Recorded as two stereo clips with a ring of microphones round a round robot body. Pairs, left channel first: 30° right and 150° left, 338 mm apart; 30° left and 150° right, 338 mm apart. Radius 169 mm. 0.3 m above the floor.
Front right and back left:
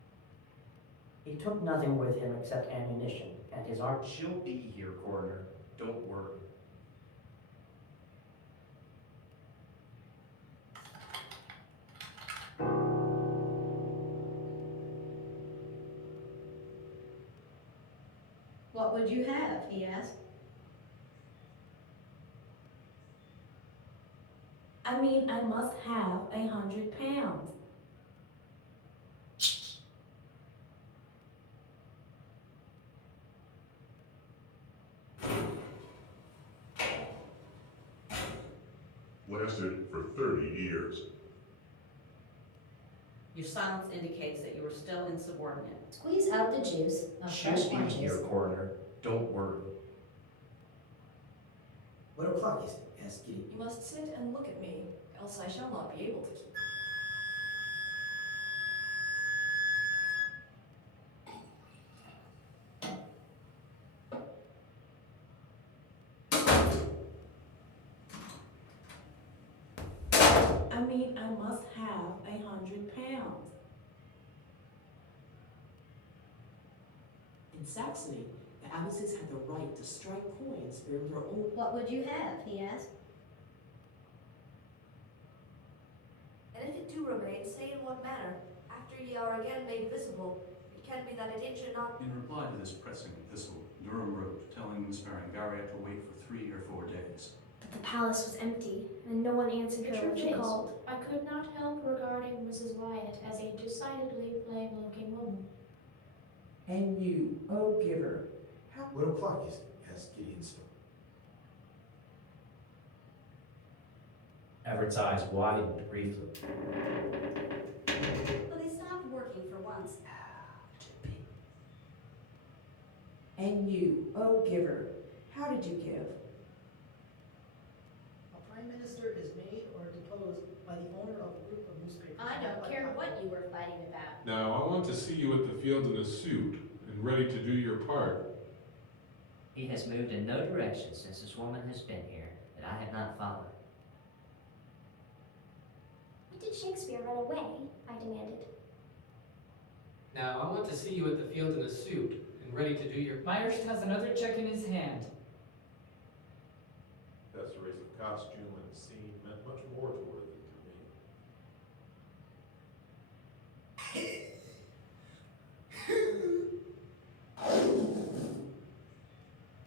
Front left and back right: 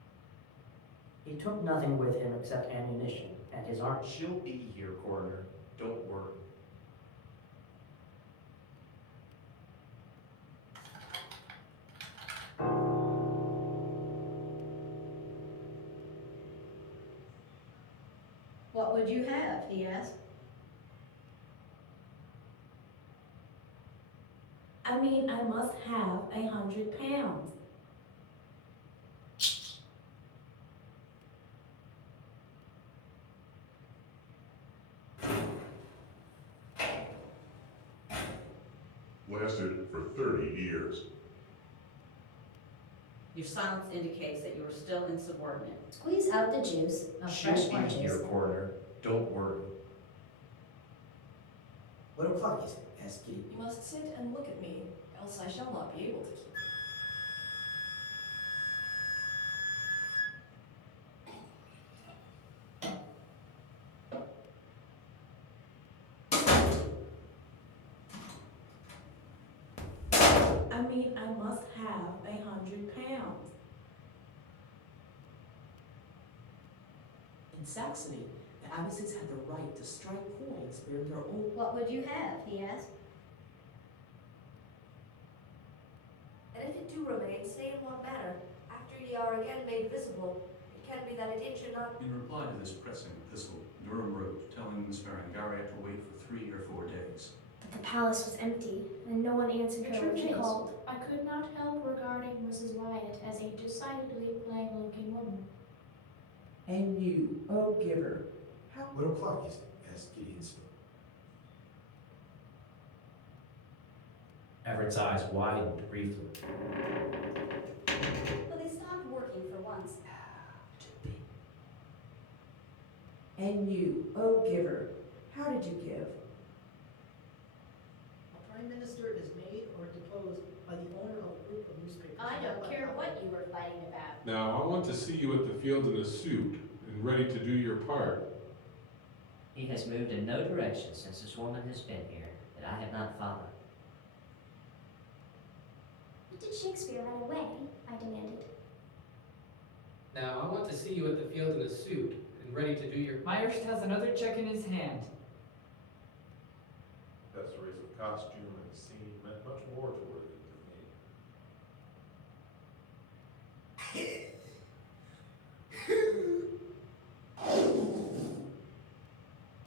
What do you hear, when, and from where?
1.2 s a man speaking: 25° left, 1.2 m
4.0 s a man speaking: 85° left, 1.0 m
10.8 s typing on a keyboard: 170° left, 0.7 m
12.6 s a piano: 30° left, 1.2 m
18.7 s a woman speaking: 90° left, 1.7 m
24.8 s a woman speaking: 40° left, 1.7 m
29.4 s a rattle: 70° left, 1.1 m
35.2 s a drawer: 10° right, 1.2 m
39.3 s a man speaking: 110° right, 1.7 m
43.3 s a woman speaking: 110° right, 1.1 m
45.9 s a woman speaking: 80° left, 1.5 m
47.3 s a man speaking: 80° left, 1.1 m
52.2 s a man speaking: 20° left, 1.5 m
53.5 s a woman speaking: 95° left, 1.3 m
56.5 s a flute: 80° left, 0.9 m
61.3 s a clink: 95° right, 0.9 m
66.3 s a door slam: 20° right, 0.6 m
70.7 s a woman speaking: 75° right, 0.9 m
77.5 s a woman speaking: 60° right, 0.9 m
81.5 s a woman speaking: 25° right, 1.4 m
86.5 s a woman speaking: 85° left, 1.4 m
92.0 s a man speaking: 45° left, 1.9 m
97.6 s a woman speaking: 110° right, 0.9 m
99.8 s a woman speaking: 85° left, 1.5 m
106.7 s a woman speaking: 125° left, 1.9 m
108.9 s a man speaking: 65° left, 1.8 m
114.6 s a man speaking: 70° left, 1.9 m
116.3 s a squeak: 55° left, 1.7 m
118.5 s a woman speaking: 30° right, 1.7 m
120.0 s whispering: 105° right, 1.2 m
123.4 s a woman speaking: 130° right, 1.5 m
128.3 s a man speaking: 50° left, 1.1 m
132.2 s a woman speaking: 25° right, 1.1 m
134.2 s a man speaking: 150° left, 1.7 m
139.6 s a man speaking: 140° left, 1.4 m
146.3 s a woman speaking: 15° left, 1.0 m
150.1 s a man speaking: 35° right, 1.6 m
153.2 s a man speaking: 25° left, 1.5 m
157.3 s a man speaking: 65° right, 1.6 m
163.8 s a gasp: 110° left, 0.8 m
167.4 s tape being pulled: 85° right, 0.7 m